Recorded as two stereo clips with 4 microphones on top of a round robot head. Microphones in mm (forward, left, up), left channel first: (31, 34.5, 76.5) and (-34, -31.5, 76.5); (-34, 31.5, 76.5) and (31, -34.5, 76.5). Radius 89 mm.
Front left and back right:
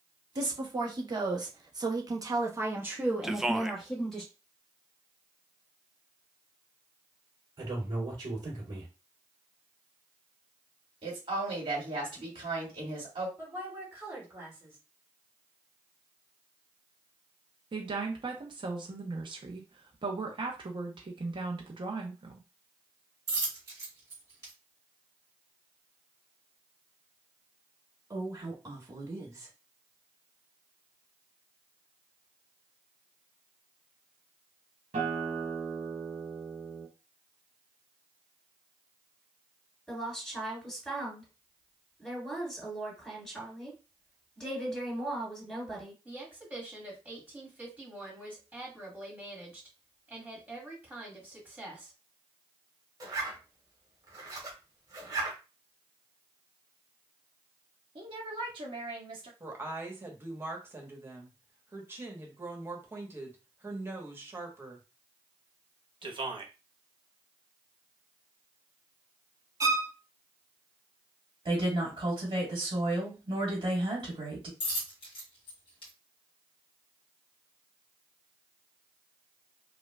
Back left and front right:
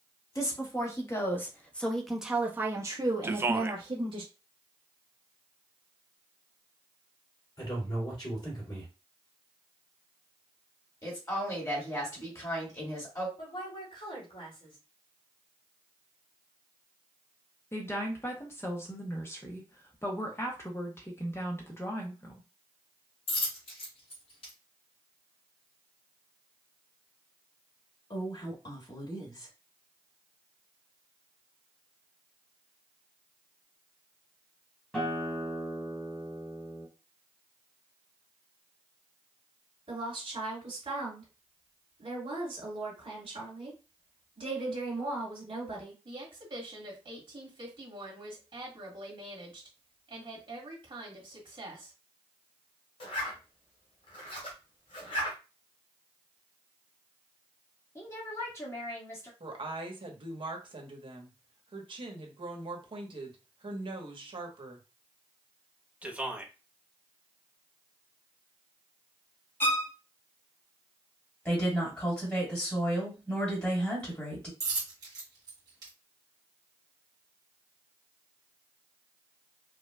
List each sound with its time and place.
0.3 s a woman speaking: straight behind, 1.7 m; by 4.2 s 40° right, 1.5 m
3.2 s a man speaking: 55° right, 0.5 m
7.6 s a man speaking: straight behind, 2.5 m
11.0 s a woman speaking: 165° right, 2.5 m
13.4 s a woman speaking: 160° left, 2.5 m
17.7 s a woman speaking: 165° right, 0.8 m
23.3 s a dropped coin: 165° left, 2.5 m
28.1 s a woman speaking: 175° left, 1.6 m
34.9 s a guitar: 145° right, 1.4 m
39.9 s a woman speaking: 40° right, 2 m
46.0 s a woman speaking: 55° right, 1.6 m
53.0 s a zipper: 170° left, 1.1 m
58.0 s a woman speaking: 165° right, 1.6 m
59.4 s a woman speaking: 70° right, 1.1 m
66.0 s a man speaking: 120° right, 1.1 m
69.6 s a violin: 170° right, 1.1 m
71.5 s a woman speaking: 160° right, 2.5 m
74.6 s a dropped coin: 10° left, 1.5 m